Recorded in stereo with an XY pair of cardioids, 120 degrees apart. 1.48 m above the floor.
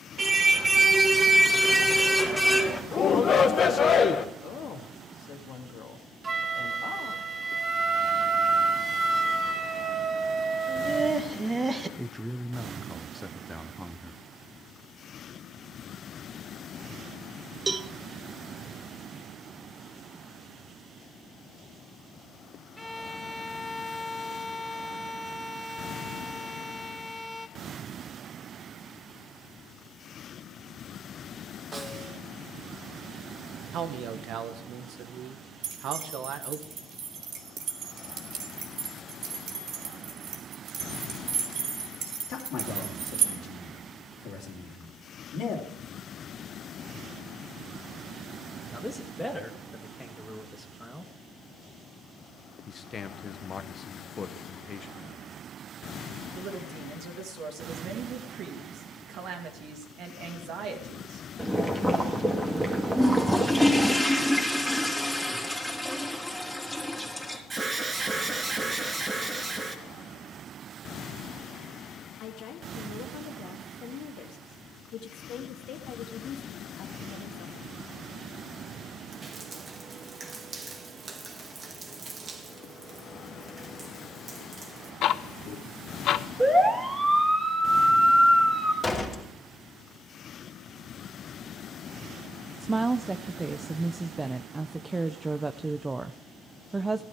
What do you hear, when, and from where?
0.2 s a car horn: 30° right, 2.5 m; by 2.8 s 5° right, 3.5 m
2.9 s a shout: 40° left, 1.3 m
4.4 s a woman speaking: 55° left, 1.9 m
6.2 s a flute: 35° right, 1.8 m
10.7 s laughter: 20° right, 1.5 m
12.0 s a man speaking: 5° right, 0.7 m
17.7 s a cowbell: 25° right, 0.7 m
22.8 s a violin: straight ahead, 1.0 m
31.7 s a snare drum: 25° right, 1.5 m
33.7 s a man speaking: 65° right, 1.4 m
35.6 s keys jangling: 65° right, 3 m
42.3 s a man speaking: 65° left, 2.5 m
48.7 s a man speaking: 5° left, 1.3 m
52.7 s a man speaking: 35° left, 1.3 m
56.4 s a woman speaking: 65° right, 2.5 m
61.4 s boiling: 10° right, 1.9 m
63.0 s a toilet flushing: 5° left, 3 m
67.5 s an alarm: 25° right, 2 m
72.2 s a woman speaking: 70° left, 2 m
79.1 s dripping: 35° right, 2.0 m
85.0 s ticking: 65° left, 0.5 m
86.4 s a siren: 15° right, 3 m
88.8 s a door slam: 20° left, 2.5 m
92.6 s a woman speaking: 20° right, 0.5 m